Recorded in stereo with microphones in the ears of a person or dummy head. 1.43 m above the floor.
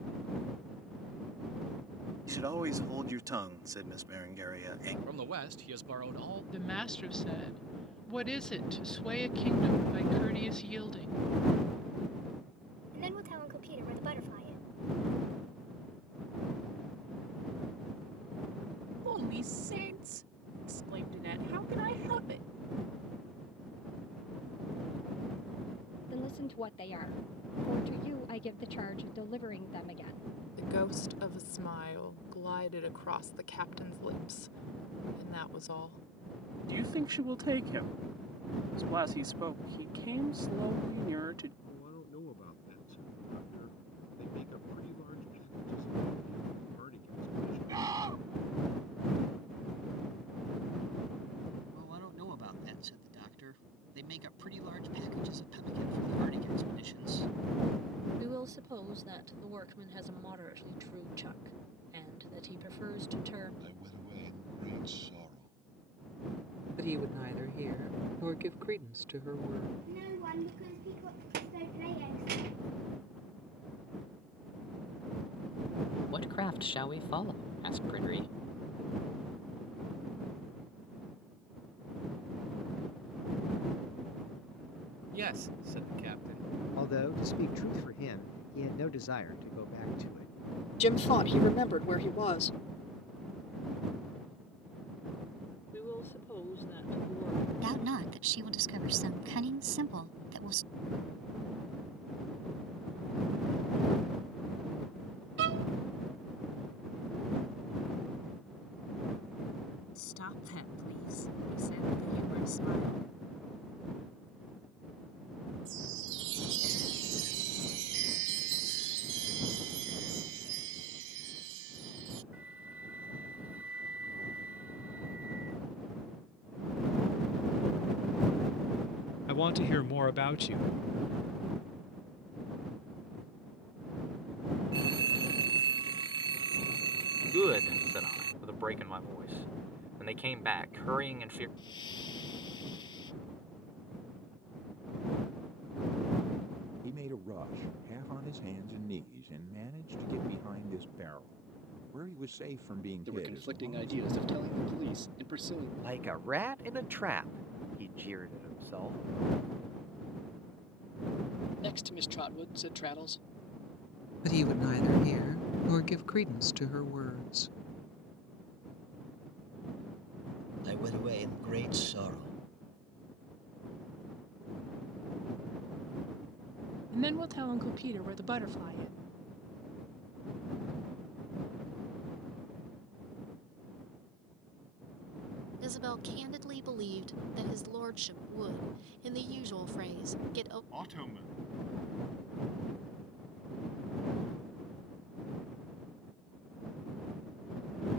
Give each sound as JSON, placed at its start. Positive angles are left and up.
{"t": 2.3, "sound": "a man speaking", "side_deg": -15}
{"t": 5.1, "sound": "a man speaking", "side_deg": -75}
{"t": 6.5, "sound": "a woman speaking", "side_deg": 0}
{"t": 12.9, "sound": "a woman speaking", "side_deg": -45}
{"t": 19.0, "sound": "a woman speaking", "side_deg": -55}
{"t": 26.1, "sound": "a woman speaking", "side_deg": 30}
{"t": 30.6, "sound": "a woman speaking", "side_deg": 80}
{"t": 36.7, "sound": "a woman speaking", "side_deg": -20}
{"t": 41.6, "sound": "a man speaking", "side_deg": 35}
{"t": 47.7, "sound": "a scream", "side_deg": -20}
{"t": 51.7, "sound": "a man speaking", "side_deg": -70}
{"t": 58.2, "sound": "a woman speaking", "side_deg": -20}
{"t": 63.6, "sound": "a man speaking", "side_deg": -25}
{"t": 66.8, "sound": "a woman speaking", "side_deg": -15}
{"t": 69.8, "sound": "a child speaking", "side_deg": -50}
{"t": 76.1, "sound": "a man speaking", "side_deg": 25}
{"t": 85.1, "sound": "a man speaking", "side_deg": -45}
{"t": 86.8, "sound": "a man speaking", "side_deg": 80}
{"t": 90.8, "sound": "a woman speaking", "side_deg": 35}
{"t": 95.7, "sound": "a woman speaking", "side_deg": 15}
{"t": 97.6, "sound": "a woman speaking", "side_deg": -75}
{"t": 105.4, "sound": "a violin", "side_deg": -65}
{"t": 110.0, "sound": "a woman speaking", "side_deg": 65}
{"t": 115.7, "sound": "a chime", "side_deg": -70}
{"t": 122.3, "sound": "a flute", "side_deg": -5}
{"t": 129.3, "sound": "a man speaking", "side_deg": 60}
{"t": 134.7, "sound": "a phone ringing", "side_deg": -25}
{"t": 137.3, "sound": "a man speaking", "side_deg": -10}
{"t": 141.6, "sound": "a splash", "side_deg": 25}
{"t": 146.8, "sound": "a man speaking", "side_deg": -20}
{"t": 153.1, "sound": "a man speaking", "side_deg": -30}
{"t": 155.8, "sound": "a man speaking", "side_deg": -10}
{"t": 161.6, "sound": "a man speaking", "side_deg": 30}
{"t": 164.2, "sound": "a woman speaking", "side_deg": 75}
{"t": 170.6, "sound": "a man speaking", "side_deg": -75}
{"t": 176.9, "sound": "a woman speaking", "side_deg": -25}
{"t": 185.6, "sound": "a woman speaking", "side_deg": -70}
{"t": 190.7, "sound": "a man speaking", "side_deg": 0}